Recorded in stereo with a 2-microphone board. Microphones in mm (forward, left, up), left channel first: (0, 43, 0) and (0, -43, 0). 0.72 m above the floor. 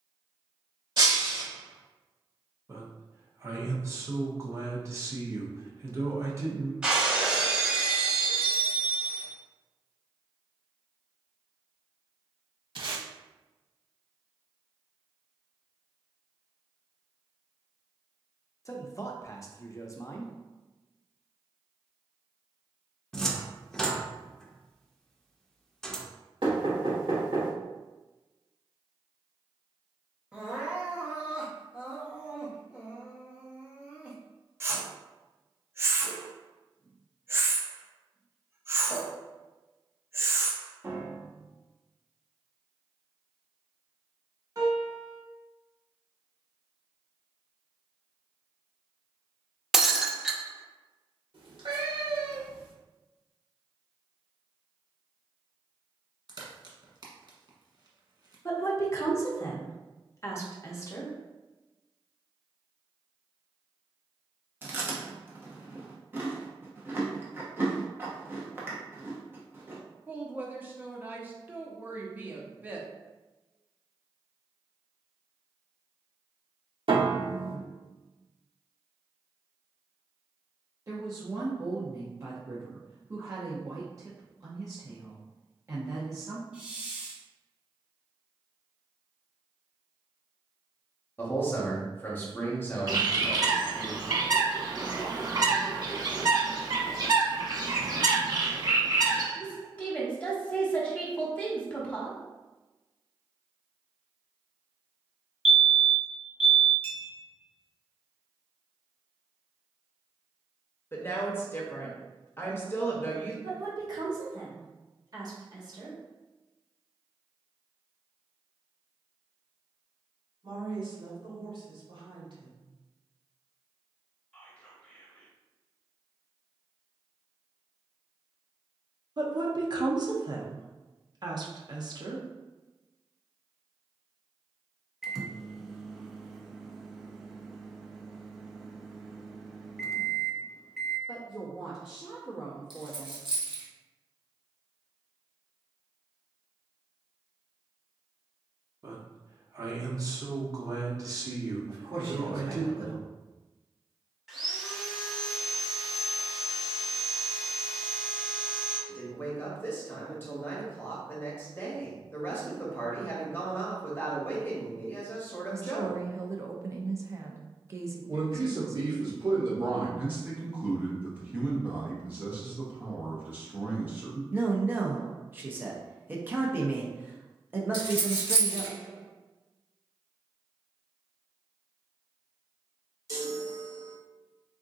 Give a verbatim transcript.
But I am so glad to see you. And though I didn't. Sudden thought passed through Joe's mind. But what becomes of them? Asked Esther. Cold weather, snow and ice, don't worry me a bit. There was one old mink by the river who had a white tip on his tail, and that is something. The whole summer, from spring sowing to fall. Stevens does say such hateful things, Papa. But now it's different. I'm still of no use. But what becomes of them? Asked Esther. Marius left the horses behind him. But what becomes of them? Asked Esther. But you'll want a chaperone for them. But I am so glad to see you. Of course you know, I didn't. Little. Didn't wake up this time until nine o'clock the next day. The rest of the party having gone off without awakening me as a sort of show. Jory held it open in his hand, gazing. When a piece of beef is put in the brine, hence they concluded that the human body possesses the power of destroying a certain. No, no, she said. It can't be me. It must be some strange.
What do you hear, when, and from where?
1.0 s breaking glass: 55° right (ahead or behind), 1.2 m
2.7 s a man speaking: 30° right (ahead or behind), 0.8 m
6.8 s breaking glass: 10° right (ahead or behind), 1.1 m
12.8 s tape being pulled: 65° right (ahead or behind), 0.9 m
18.6 s a man speaking: 35° left (ahead or behind), 0.6 m
23.1 s a cupboard door: 5° left (ahead or behind), 0.6 m
26.4 s knocking: 75° right (ahead or behind), 1.8 m
30.3 s crying: 10° right (ahead or behind), 1.1 m
34.6 s a whoosh: 25° right (ahead or behind), 0.5 m
40.8 s a piano: 25° right (ahead or behind), 1.1 m
44.5 s a piano: 40° right (ahead or behind), 2.0 m
49.7 s breaking glass: 5° right (ahead or behind), 0.6 m
51.3 s a cat meowing: 80° right, 1.6 m
56.3 s a crack: 50° right (ahead or behind), 1.1 m
58.5 s a woman speaking: 30° left (ahead or behind), 0.8 m
64.6 s chewing: 25° right (ahead or behind), 0.9 m
70.1 s a woman speaking: 20° right (ahead or behind), 0.8 m
76.9 s a piano: 75° right (ahead or behind), 1.1 m
80.9 s a woman speaking: 35° right (ahead or behind), 0.8 m
86.5 s a hiss: 15° right (ahead or behind), 1.1 m
91.2 s a man speaking: 25° left (ahead or behind), 1.2 m
92.9 s a bird: 50° right (ahead or behind), 0.8 m
99.3 s a woman speaking: 15° left (ahead or behind), 1.4 m
105.5 s a fire alarm: centre (ahead or behind), 1.4 m
106.8 s a clink: 65° right (ahead or behind), 0.8 m
110.9 s a woman speaking: 25° left (ahead or behind), 1.0 m
113.4 s a woman speaking: 45° right (ahead or behind), 1.4 m
120.4 s a woman speaking: 60° right (ahead or behind), 1.7 m
124.3 s whispering: 15° left (ahead or behind), 1.3 m
129.2 s a woman speaking: 50° right (ahead or behind), 0.8 m
135.0 s a microwave: 5° right (ahead or behind), 0.5 m
141.1 s a woman speaking: 10° right (ahead or behind), 1.0 m
142.7 s a dropped coin: 60° right (ahead or behind), 1.5 m
148.8 s a man speaking: 40° right (ahead or behind), 0.9 m
151.7 s a man speaking: 60° right (ahead or behind), 1.8 m
154.3 s sawing: centre (ahead or behind), 1.4 m
158.9 s a man speaking: 25° left (ahead or behind), 1.1 m
165.5 s a woman speaking: 30° right (ahead or behind), 0.5 m
168.1 s a man speaking: 55° right (ahead or behind), 1.6 m
170.0 s a man speaking: 20° right (ahead or behind), 0.9 m
174.3 s a man speaking: 20° right (ahead or behind), 0.7 m
177.7 s a dropped coin: 65° right (ahead or behind), 1.9 m
183.1 s a chime: 40° right (ahead or behind), 1.3 m